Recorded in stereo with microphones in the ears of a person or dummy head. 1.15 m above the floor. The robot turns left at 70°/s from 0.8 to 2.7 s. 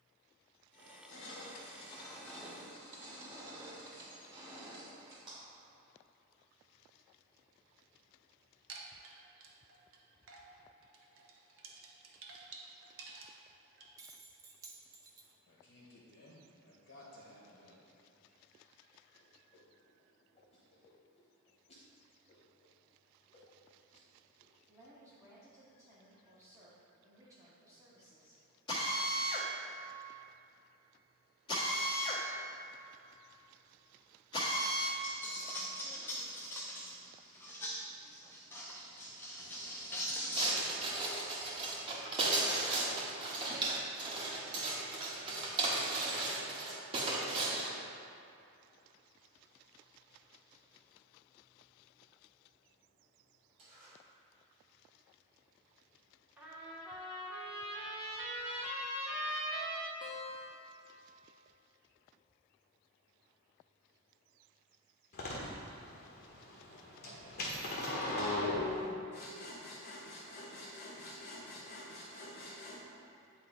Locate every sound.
0.8 s crushing: 115° left, 1.4 m; by 5.2 s 20° right, 1.4 m
5.3 s a clap: 30° right (ahead or behind), 2 m
8.7 s a chime: 65° right (ahead or behind), 1.0 m
14.0 s keys jangling: 20° right (ahead or behind), 0.7 m
15.5 s a man speaking: 65° left (ahead or behind), 1.2 m
19.2 s a whoosh: 30° left (ahead or behind), 1.2 m
24.7 s a woman speaking: 15° right (ahead or behind), 1.3 m
28.7 s a drill: 25° left (ahead or behind), 1.4 m
35.0 s a dropped coin: 10° left (ahead or behind), 0.5 m
40.3 s a drawer: 25° right (ahead or behind), 1.2 m
53.6 s a zipper: 40° right (ahead or behind), 2.5 m
56.4 s a trumpet: 5° right (ahead or behind), 1.3 m
60.0 s a guitar: 45° left (ahead or behind), 0.7 m
65.1 s a door slam: 50° left (ahead or behind), 1.0 m
69.1 s sawing: 40° left (ahead or behind), 0.8 m